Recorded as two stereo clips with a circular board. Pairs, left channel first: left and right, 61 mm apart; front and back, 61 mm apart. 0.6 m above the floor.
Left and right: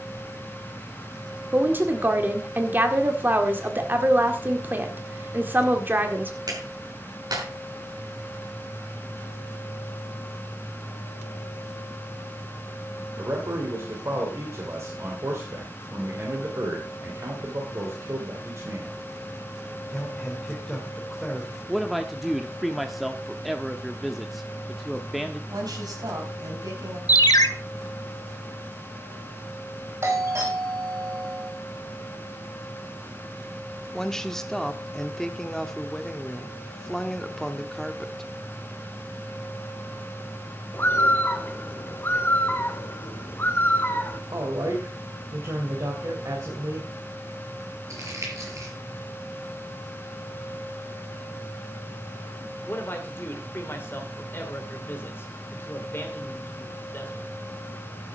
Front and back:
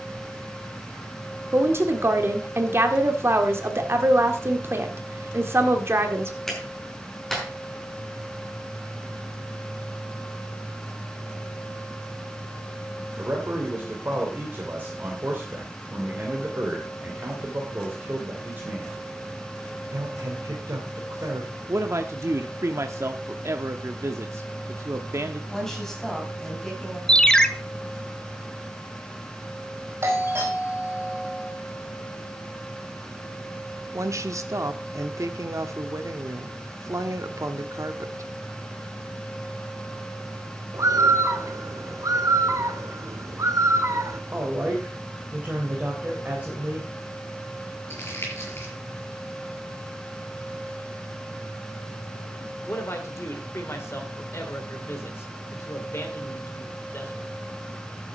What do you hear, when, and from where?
1.5 s a woman speaking: 145° right, 1.7 m
6.5 s a clap: 85° right, 5.5 m
13.2 s a man speaking: 130° right, 2.5 m
19.9 s a man speaking: 170° left, 2.5 m
21.7 s a man speaking: straight behind, 0.8 m
25.5 s a woman speaking: 85° right, 4.5 m
27.1 s a ringtone: 75° left, 0.9 m
30.0 s a doorbell: 135° right, 5 m
33.9 s a woman speaking: 170° left, 1.1 m
40.7 s a bird: 145° left, 1.2 m
44.3 s a woman speaking: 120° right, 3 m
47.9 s crumpling: 50° right, 5 m
52.7 s a man speaking: 40° left, 2.5 m